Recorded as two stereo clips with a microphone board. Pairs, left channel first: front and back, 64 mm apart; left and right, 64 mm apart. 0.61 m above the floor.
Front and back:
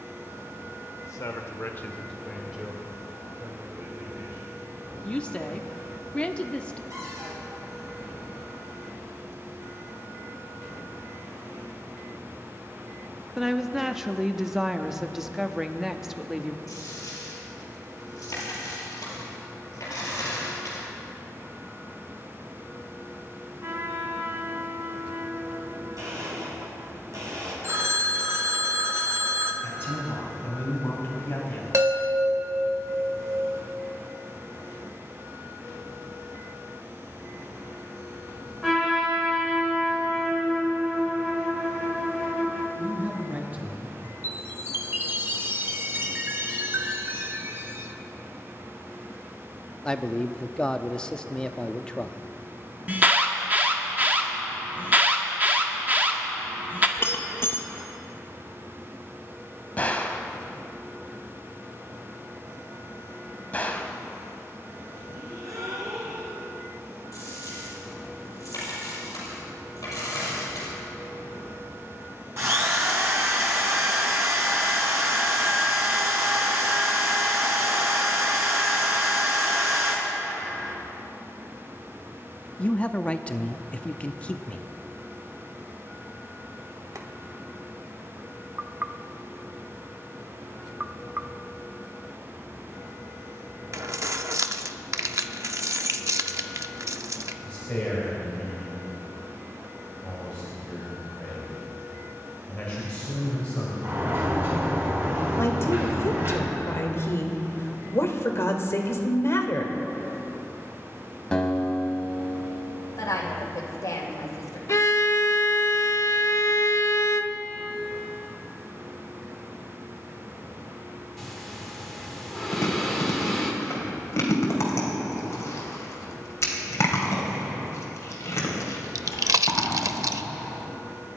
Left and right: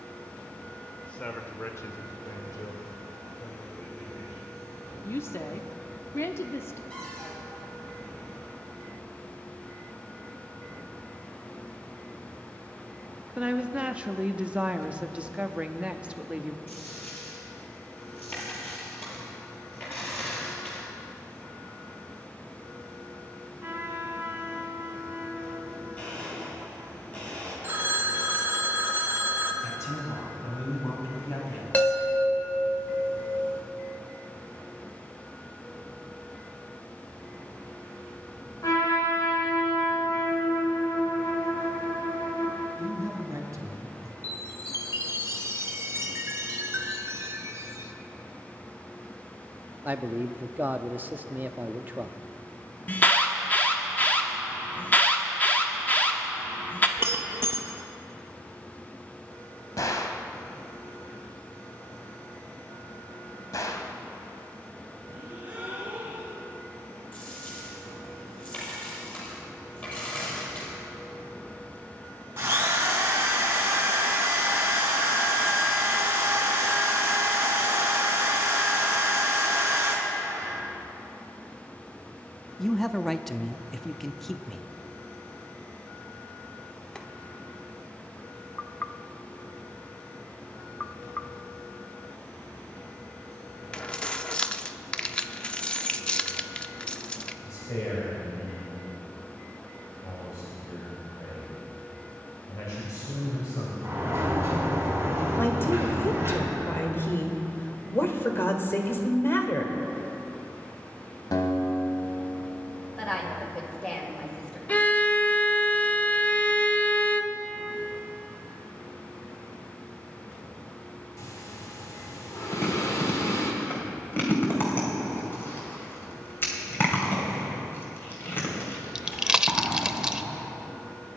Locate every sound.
1.0 s a man speaking: 15° left, 1.7 m; by 4.9 s 145° left, 4 m
5.0 s a woman speaking: 65° left, 0.8 m
6.9 s a cupboard door: 160° left, 4 m
13.4 s a woman speaking: 115° right, 0.7 m
16.7 s a dropped coin: 30° left, 5 m
23.6 s a trumpet: 140° right, 1.0 m
26.0 s a blender: 155° left, 5.5 m
27.6 s a phone ringing: 145° right, 1.5 m
29.6 s a man speaking: 55° left, 4 m
31.7 s a chime: 150° left, 2.5 m
38.6 s a trumpet: 95° left, 3 m
42.8 s a man speaking: 120° right, 3.5 m
44.2 s a chime: 130° right, 1.2 m
49.9 s a man speaking: 65° right, 0.6 m
52.9 s an alarm: 135° left, 1.2 m
57.0 s breaking glass: 45° right, 1.2 m
59.8 s a gunshot: 65° left, 1.4 m
65.1 s a gasp: 160° right, 3 m
67.1 s a dropped coin: 25° left, 6.5 m
72.4 s a drill: 140° right, 3 m
82.6 s a man speaking: 15° left, 0.5 m
87.0 s boiling: 165° left, 1.1 m
88.6 s knocking: 140° left, 0.6 m
93.7 s keys jangling: 160° left, 0.6 m
97.5 s a man speaking: 65° left, 3.5 m
103.8 s a sliding door: 140° right, 6 m
105.4 s a woman speaking: 40° left, 1.7 m
111.3 s a guitar: 75° left, 1.5 m
113.0 s a woman speaking: 15° left, 2.5 m
114.7 s a violin: 30° left, 0.6 m
121.2 s breathing: 85° left, 2 m
122.5 s chewing: 35° left, 2.5 m
128.9 s a pop: 165° right, 0.5 m